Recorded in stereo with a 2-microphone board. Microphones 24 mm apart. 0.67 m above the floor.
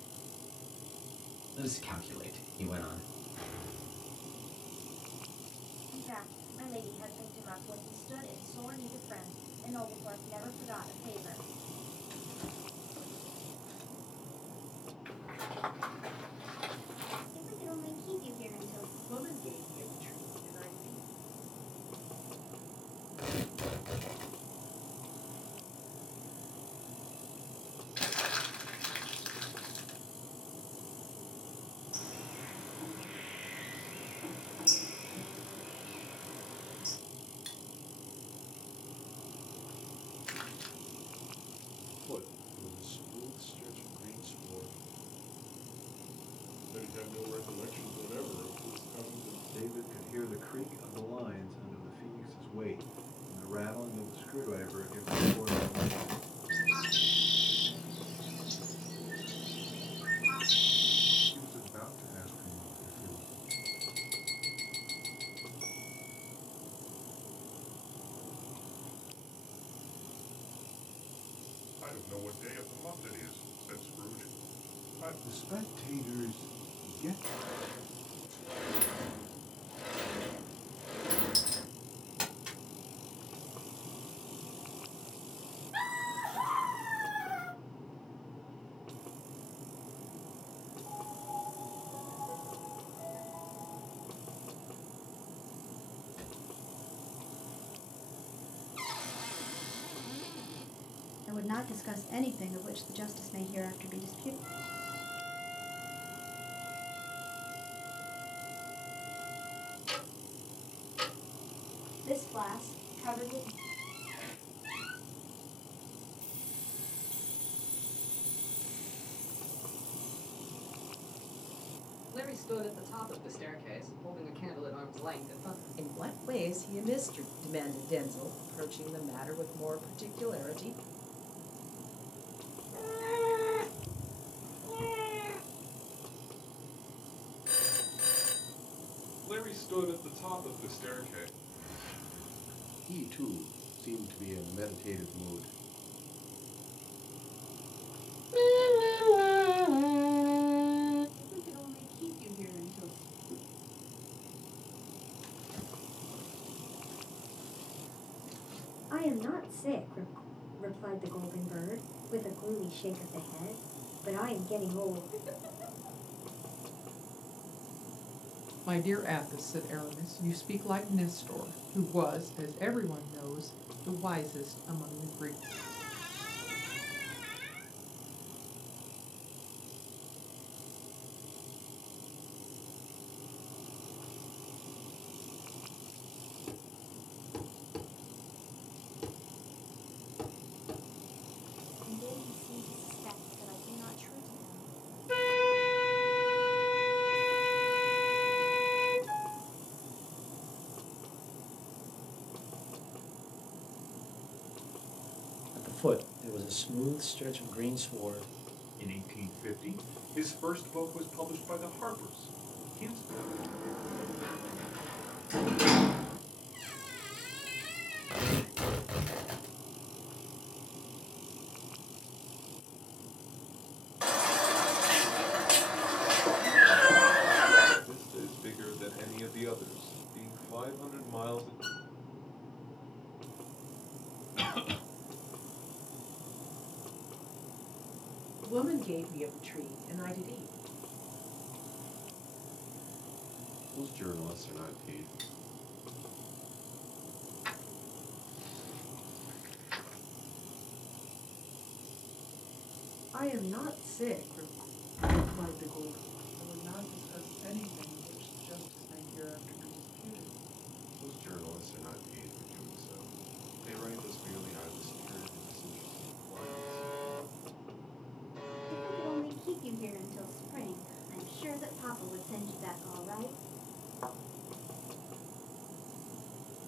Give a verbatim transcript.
Let us calculate, he went on. In fact, my lady had picked him up when he stood in sore need of friends, and Oglethorpe never forgot a favor. If we could only keep you here until this woman gave me a treat, and I think. Foot was a smooth stretch of green sward. But he had no recollection whatever of his comings. David could hear the creak of the lines under the Phoenix's weight and the rattling of the screwdriver against the board of the line. He was about to ask him if he was. I don't know what day of the month it is, said Scrooge. I... The spectators get I would not discuss anything of which the justice may hereafter be disputed. This glass, covered with... Larry stood at the top of the staircase, holding a candle at arm's length in front of him. In what ways he amiss, demanded Denzil, approaching the matter with more particularity. Larry stood at the top of the staircase. He, too, seemed to be in a meditative mood. If we could only keep you here until... I am not sick, re replied the golden bird, with a gloomy shake of the head, but I am getting old. My dear Athos, said Aramis, you speak like Nestor, who was, as everyone knows, the wisest among the Greeks. And then he seems to suspect that I do not true to him. Foot, there was a smooth stretch of green sward. In eighteen fifty, his first book was published by the Harpers. His Vista is bigger than any of the others, being five hundred miles. The woman gave me of the tree, and I did eat. Those journalists are not paid. I am not sick, replied the golden. I would not discuss anything which the justice may hereafter be disputed. Those journalists are not paid for doing so. They write us merely out of the spirit and disinterested inquiries. Keep you here until spring. I'm sure that Papa would send you back all right.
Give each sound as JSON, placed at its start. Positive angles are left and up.
{"t": 1.6, "sound": "a man speaking", "side_deg": -30, "distance_m": 2.0}
{"t": 3.3, "sound": "an explosion", "side_deg": 40, "distance_m": 0.6}
{"t": 5.9, "sound": "a woman speaking", "side_deg": -35, "distance_m": 1.7}
{"t": 12.1, "sound": "a drawer", "side_deg": -15, "distance_m": 1.7}
{"t": 15.1, "sound": "footsteps", "side_deg": -55, "distance_m": 1.7}
{"t": 17.3, "sound": "a woman speaking", "side_deg": -50, "distance_m": 1.8}
{"t": 19.0, "sound": "a woman speaking", "side_deg": 10, "distance_m": 1.8}
{"t": 23.2, "sound": "tearing paper", "side_deg": 25, "distance_m": 0.6}
{"t": 28.0, "sound": "crumpling", "side_deg": 50, "distance_m": 0.7}
{"t": 31.9, "sound": "a bird", "side_deg": -65, "distance_m": 1.0}
{"t": 37.5, "sound": "cutlery clinking", "side_deg": -15, "distance_m": 0.6}
{"t": 40.3, "sound": "crumpling", "side_deg": 40, "distance_m": 0.6}
{"t": 41.8, "sound": "a man speaking", "side_deg": 30, "distance_m": 0.7}
{"t": 46.7, "sound": "a man speaking", "side_deg": 15, "distance_m": 1.5}
{"t": 49.5, "sound": "a man speaking", "side_deg": -15, "distance_m": 1.0}
{"t": 55.1, "sound": "tearing paper", "side_deg": -50, "distance_m": 0.7}
{"t": 56.5, "sound": "a bird", "side_deg": 35, "distance_m": 1.1}
{"t": 61.3, "sound": "a man speaking", "side_deg": -10, "distance_m": 0.8}
{"t": 63.5, "sound": "tapping", "side_deg": -25, "distance_m": 2.0}
{"t": 65.6, "sound": "a bell", "side_deg": 75, "distance_m": 0.7}
{"t": 71.8, "sound": "a man speaking", "side_deg": 15, "distance_m": 0.8}
{"t": 75.2, "sound": "a man speaking", "side_deg": -25, "distance_m": 1.1}
{"t": 77.2, "sound": "a sliding door", "side_deg": 5, "distance_m": 1.1}
{"t": 82.2, "sound": "crumpling", "side_deg": -45, "distance_m": 2.0}
{"t": 85.7, "sound": "laughter", "side_deg": -55, "distance_m": 1.5}
{"t": 90.9, "sound": "a piano", "side_deg": 15, "distance_m": 0.5}
{"t": 96.2, "sound": "a drawer", "side_deg": -5, "distance_m": 0.9}
{"t": 98.8, "sound": "a cupboard door", "side_deg": 35, "distance_m": 0.6}
{"t": 101.3, "sound": "a woman speaking", "side_deg": 25, "distance_m": 0.6}
{"t": 104.4, "sound": "a trumpet", "side_deg": -55, "distance_m": 1.6}
{"t": 109.9, "sound": "ticking", "side_deg": 20, "distance_m": 1.0}
{"t": 112.0, "sound": "a woman speaking", "side_deg": -5, "distance_m": 1.4}
{"t": 113.6, "sound": "a squeak", "side_deg": 35, "distance_m": 1.3}
{"t": 116.2, "sound": "keys jangling", "side_deg": 40, "distance_m": 0.7}
{"t": 122.1, "sound": "a man speaking", "side_deg": -30, "distance_m": 2.0}
{"t": 125.8, "sound": "a woman speaking", "side_deg": -20, "distance_m": 0.6}
{"t": 132.6, "sound": "a cat meowing", "side_deg": 40, "distance_m": 0.7}
{"t": 137.5, "sound": "a phone ringing", "side_deg": -75, "distance_m": 0.8}
{"t": 139.3, "sound": "a man speaking", "side_deg": 45, "distance_m": 0.8}
{"t": 141.3, "sound": "a whoosh", "side_deg": -30, "distance_m": 1.8}
{"t": 142.9, "sound": "a man speaking", "side_deg": 15, "distance_m": 0.6}
{"t": 148.3, "sound": "singing", "side_deg": -50, "distance_m": 0.7}
{"t": 151.2, "sound": "a woman speaking", "side_deg": -35, "distance_m": 1.7}
{"t": 153.3, "sound": "a whoosh", "side_deg": 85, "distance_m": 0.7}
{"t": 155.2, "sound": "a drawer", "side_deg": -20, "distance_m": 0.6}
{"t": 158.9, "sound": "a woman speaking", "side_deg": 25, "distance_m": 1.5}
{"t": 165.1, "sound": "a giggle", "side_deg": 40, "distance_m": 0.7}
{"t": 168.7, "sound": "a woman speaking", "side_deg": -20, "distance_m": 0.5}
{"t": 175.4, "sound": "a squeak", "side_deg": 0, "distance_m": 1.0}
{"t": 186.5, "sound": "a thud", "side_deg": 35, "distance_m": 0.6}
{"t": 191.9, "sound": "a woman speaking", "side_deg": 35, "distance_m": 0.8}
{"t": 195.1, "sound": "a flute", "side_deg": 40, "distance_m": 0.7}
{"t": 199.1, "sound": "a piano", "side_deg": -25, "distance_m": 1.9}
{"t": 205.6, "sound": "a man speaking", "side_deg": -30, "distance_m": 0.5}
{"t": 208.8, "sound": "a man speaking", "side_deg": -60, "distance_m": 1.0}
{"t": 213.1, "sound": "a sliding door", "side_deg": -70, "distance_m": 1.3}
{"t": 216.5, "sound": "a squeak", "side_deg": -15, "distance_m": 0.9}
{"t": 218.1, "sound": "tearing paper", "side_deg": -60, "distance_m": 0.8}
{"t": 224.0, "sound": "a baby crying", "side_deg": -50, "distance_m": 0.9}
{"t": 227.9, "sound": "a man speaking", "side_deg": 30, "distance_m": 1.4}
{"t": 231.6, "sound": "a violin", "side_deg": 55, "distance_m": 1.1}
{"t": 234.4, "sound": "a cough", "side_deg": 30, "distance_m": 0.8}
{"t": 238.4, "sound": "a woman speaking", "side_deg": -15, "distance_m": 0.9}
{"t": 243.8, "sound": "a man speaking", "side_deg": -15, "distance_m": 0.8}
{"t": 245.2, "sound": "cutlery clinking", "side_deg": 20, "distance_m": 1.0}
{"t": 247.4, "sound": "keys jangling", "side_deg": -60, "distance_m": 1.5}
{"t": 253.1, "sound": "a woman speaking", "side_deg": 20, "distance_m": 0.8}
{"t": 255.0, "sound": "a door slam", "side_deg": -65, "distance_m": 1.9}
{"t": 256.4, "sound": "a woman speaking", "side_deg": -40, "distance_m": 1.3}
{"t": 261.0, "sound": "a man speaking", "side_deg": -60, "distance_m": 1.4}
{"t": 266.4, "sound": "a buzzer", "side_deg": -35, "distance_m": 1.3}
{"t": 268.7, "sound": "a woman speaking", "side_deg": -5, "distance_m": 1.1}
{"t": 274.0, "sound": "a thud", "side_deg": 65, "distance_m": 0.7}